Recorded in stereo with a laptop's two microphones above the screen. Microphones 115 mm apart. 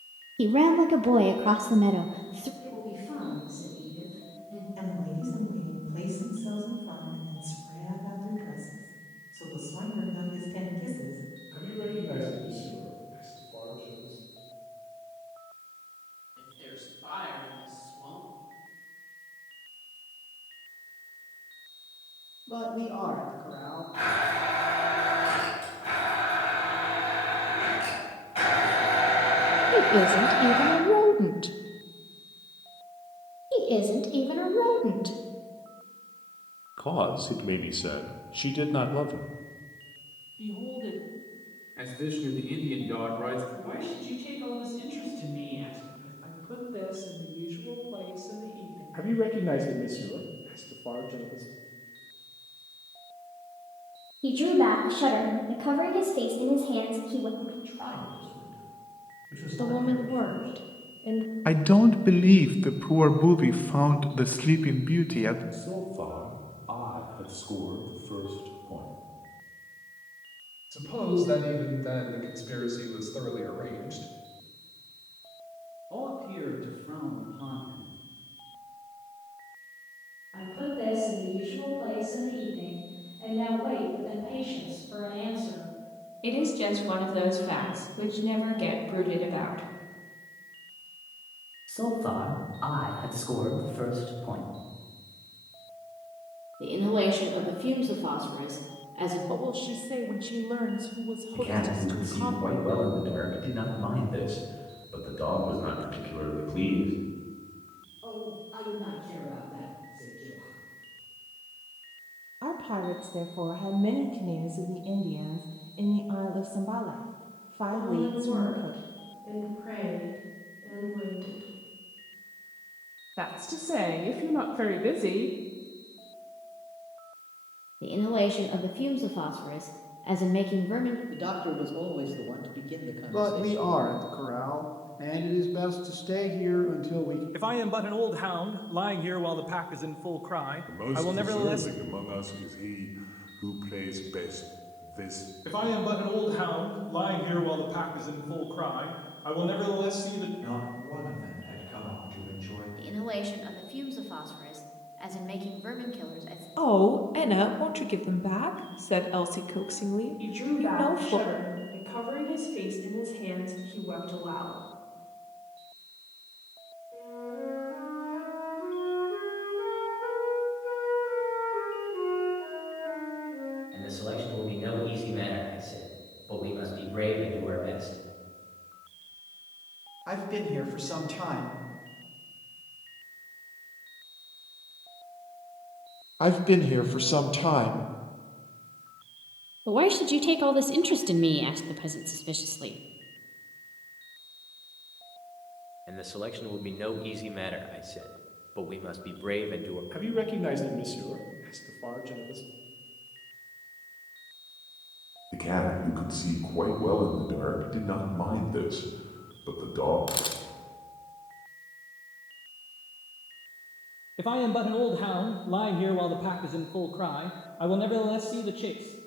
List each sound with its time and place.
0.4 s a woman speaking: 65° right (ahead or behind), 0.6 m
2.6 s a woman speaking: 40° left (ahead or behind), 7.5 m
4.8 s a woman speaking: 80° left, 5 m
11.5 s a man speaking: 50° left (ahead or behind), 4.5 m
16.4 s a woman speaking: 35° left (ahead or behind), 7 m
22.5 s a man speaking: 45° left (ahead or behind), 2.0 m
23.9 s a blender: 60° left (ahead or behind), 6.5 m
29.7 s a woman speaking: 45° left (ahead or behind), 0.9 m
33.5 s a woman speaking: 45° left (ahead or behind), 1.7 m
36.8 s a man speaking: 45° left (ahead or behind), 0.8 m
40.4 s a woman speaking: 70° left (ahead or behind), 1.9 m
41.8 s a man speaking: 10° right (ahead or behind), 3 m
43.5 s a woman speaking: 70° left (ahead or behind), 7 m
46.2 s a woman speaking: 20° right (ahead or behind), 2 m
48.9 s a man speaking: 30° left (ahead or behind), 1.5 m
54.2 s a woman speaking: 40° right (ahead or behind), 1.4 m
57.4 s a man speaking: 15° right (ahead or behind), 3 m
59.6 s a woman speaking: 55° left (ahead or behind), 1.2 m
61.5 s a man speaking: 15° left (ahead or behind), 0.9 m
65.5 s a man speaking: 60° right (ahead or behind), 2 m
70.7 s a man speaking: 30° left (ahead or behind), 4.5 m
75.9 s a man speaking: 25° right (ahead or behind), 1.5 m
80.3 s a woman speaking: 30° left (ahead or behind), 5.5 m
86.2 s a woman speaking: 60° left (ahead or behind), 2 m
91.7 s a man speaking: 10° left (ahead or behind), 2.5 m
96.6 s a woman speaking: 75° right (ahead or behind), 2.5 m
99.3 s a woman speaking: 45° right (ahead or behind), 1.9 m
101.3 s a man speaking: 15° left (ahead or behind), 5.5 m
108.0 s a man speaking: 10° left (ahead or behind), 4 m
112.4 s a woman speaking: 50° right (ahead or behind), 0.7 m
117.7 s a woman speaking: 20° left (ahead or behind), 4 m
123.2 s a woman speaking: 20° right (ahead or behind), 1.2 m
127.8 s a woman speaking: 65° left (ahead or behind), 0.8 m
131.1 s a man speaking: 50° right (ahead or behind), 2.5 m
133.1 s a man speaking: 30° left (ahead or behind), 1.0 m
137.3 s a man speaking: 20° right (ahead or behind), 0.6 m
140.7 s a man speaking: 25° right (ahead or behind), 1.8 m
145.4 s a man speaking: 35° left (ahead or behind), 1.8 m
150.4 s a man speaking: 35° left (ahead or behind), 6.5 m
152.8 s a woman speaking: centre (ahead or behind), 2.5 m
156.6 s a woman speaking: 70° left (ahead or behind), 1.0 m
160.2 s a woman speaking: 75° left (ahead or behind), 3.5 m
166.9 s a flute: 30° left (ahead or behind), 4 m
173.7 s a man speaking: 35° left (ahead or behind), 5 m
180.1 s a man speaking: 5° right (ahead or behind), 1.8 m
186.2 s a man speaking: 55° left (ahead or behind), 0.9 m
189.7 s a woman speaking: 55° right (ahead or behind), 0.7 m
195.9 s a man speaking: 5° right (ahead or behind), 0.9 m
199.9 s a man speaking: centre (ahead or behind), 1.5 m
205.3 s a man speaking: 40° left (ahead or behind), 1.4 m
210.1 s a camera shutter: 45° left (ahead or behind), 0.7 m
214.2 s a man speaking: 60° left (ahead or behind), 0.7 m